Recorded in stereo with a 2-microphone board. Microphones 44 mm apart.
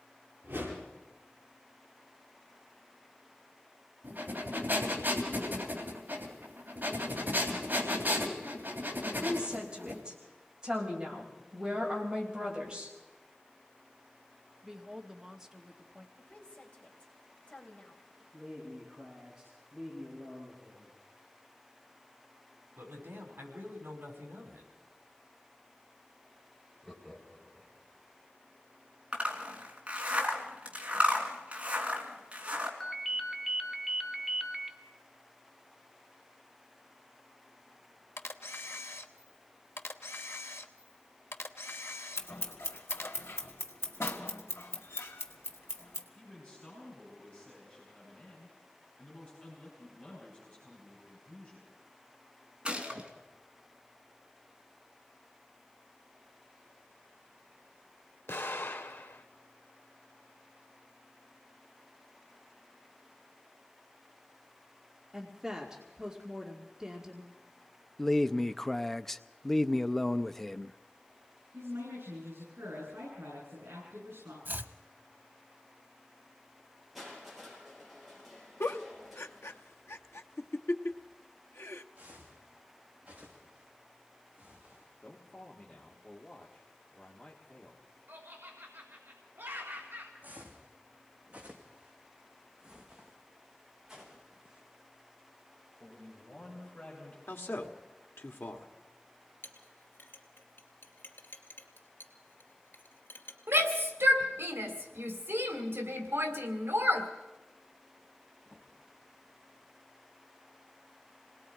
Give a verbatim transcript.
Then said to it, "Tell me now, where are my brothers?" Behold the monster with the point. The prince said to it, "Tell me now." "Leave me, Christ. Leave me alone with him." "But madame, I really know nothing of it." And that, post-mortem, Danton. "Leave me, Craggs. Leave me alone with him." These minor changes occur as byproducts of active response. Don't follow me now, or watch, or I might fail. How so? Too far. Mister Penis, you seem to be pointing north.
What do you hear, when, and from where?
0.4 s a whoosh: 50° right (ahead or behind), 7.5 m
4.0 s breathing: 45° right (ahead or behind), 3.5 m
9.0 s a woman speaking: 20° right (ahead or behind), 5.5 m
14.6 s a woman speaking: 10° right (ahead or behind), 1.8 m
16.2 s a woman speaking: 30° left (ahead or behind), 4 m
18.3 s a man speaking: 10° right (ahead or behind), 6.5 m
22.8 s a man speaking: 55° right (ahead or behind), 6.5 m
26.8 s laughter: 10° left (ahead or behind), 5 m
29.1 s a zipper: 30° right (ahead or behind), 3 m
32.8 s a ringtone: centre (ahead or behind), 1.2 m
38.2 s a camera shutter: 70° left (ahead or behind), 1.1 m
42.2 s scissors: 85° left, 2 m
46.1 s a man speaking: 30° left (ahead or behind), 8.5 m
52.6 s a gunshot: 25° right (ahead or behind), 2.5 m
58.3 s an explosion: 70° left (ahead or behind), 1.8 m
65.1 s a woman speaking: 10° right (ahead or behind), 2 m
68.0 s a man speaking: 10° left (ahead or behind), 0.6 m
71.5 s a woman speaking: 70° right (ahead or behind), 10 m
74.5 s chopping: 50° right (ahead or behind), 0.8 m
77.0 s crushing: centre (ahead or behind), 8 m
78.6 s a giggle: 75° left (ahead or behind), 0.8 m
82.0 s footsteps: 35° right (ahead or behind), 7.5 m; by 84.9 s 30° right (ahead or behind), 9.5 m
85.0 s a man speaking: 20° left (ahead or behind), 2.5 m
88.1 s laughter: 50° right (ahead or behind), 4 m
90.2 s footsteps: 40° right (ahead or behind), 3 m; by 94.7 s 10° right (ahead or behind), 4.5 m
95.8 s a man speaking: 35° left (ahead or behind), 6 m
97.3 s a man speaking: 70° left (ahead or behind), 1.9 m
99.4 s a clink: 60° left (ahead or behind), 2.5 m
103.5 s a shout: 65° right (ahead or behind), 3.5 m
108.5 s a drawer: 5° right (ahead or behind), 8 m